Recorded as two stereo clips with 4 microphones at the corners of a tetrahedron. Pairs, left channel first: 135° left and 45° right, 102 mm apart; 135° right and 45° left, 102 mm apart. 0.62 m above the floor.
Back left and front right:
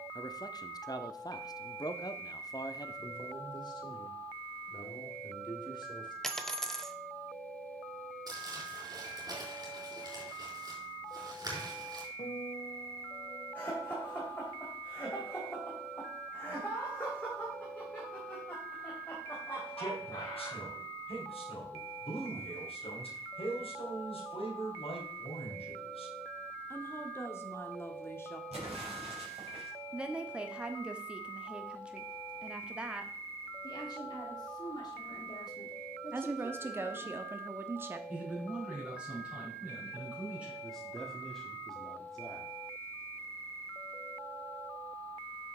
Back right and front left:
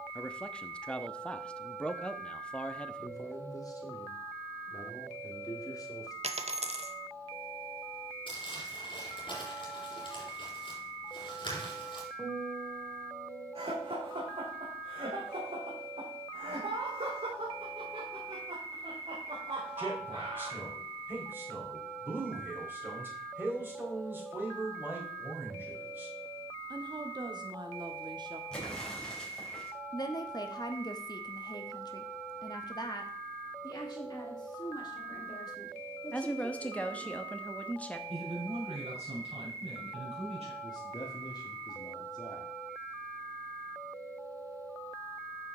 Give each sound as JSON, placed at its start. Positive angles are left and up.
{"t": 0.1, "sound": "a man speaking", "azimuth_deg": 150, "distance_m": 0.7}
{"t": 3.0, "sound": "a man speaking", "azimuth_deg": 175, "distance_m": 2.0}
{"t": 6.2, "sound": "a dropped coin", "azimuth_deg": 50, "distance_m": 0.9}
{"t": 8.3, "sound": "crumpling", "azimuth_deg": -95, "distance_m": 5.0}
{"t": 12.2, "sound": "a guitar", "azimuth_deg": 155, "distance_m": 1.6}
{"t": 13.6, "sound": "laughter", "azimuth_deg": 65, "distance_m": 2.5}
{"t": 19.8, "sound": "a man speaking", "azimuth_deg": 115, "distance_m": 3.5}
{"t": 26.7, "sound": "a woman speaking", "azimuth_deg": 75, "distance_m": 1.3}
{"t": 28.5, "sound": "an explosion", "azimuth_deg": -50, "distance_m": 4.0}
{"t": 29.9, "sound": "a woman speaking", "azimuth_deg": -120, "distance_m": 1.2}
{"t": 33.6, "sound": "a woman speaking", "azimuth_deg": 175, "distance_m": 2.0}
{"t": 36.1, "sound": "a woman speaking", "azimuth_deg": -75, "distance_m": 0.9}
{"t": 38.1, "sound": "a man speaking", "azimuth_deg": 35, "distance_m": 4.5}
{"t": 40.6, "sound": "a man speaking", "azimuth_deg": -140, "distance_m": 1.5}